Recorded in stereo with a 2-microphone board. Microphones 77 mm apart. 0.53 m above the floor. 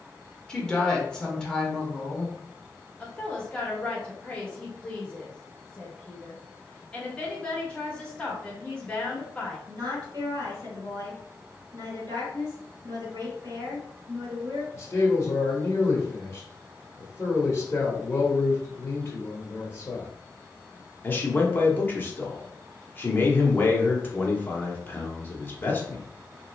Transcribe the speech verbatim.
She died some time ago. A fellow's got a right to pray as he pleases, said Peter. And if anybody tries to stop him, he's bound to fight. Not fear I, said the boy. Neither darkness, nor the great bear, nor the weir... Stables are nearly finished. A thoroughly stout, well-roofed lean-to on the north side. As she went by a butcher's stall, she made him weigh her twenty-five pounds of his best one,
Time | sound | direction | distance
0.5 | a woman speaking | 10° left (ahead or behind) | 1.5 m
3.0 | a woman speaking | 15° left (ahead or behind) | 1.3 m
9.7 | a woman speaking | 65° right (ahead or behind) | 2 m
14.7 | a man speaking | 25° left (ahead or behind) | 1.0 m
21.0 | a man speaking | 25° left (ahead or behind) | 0.9 m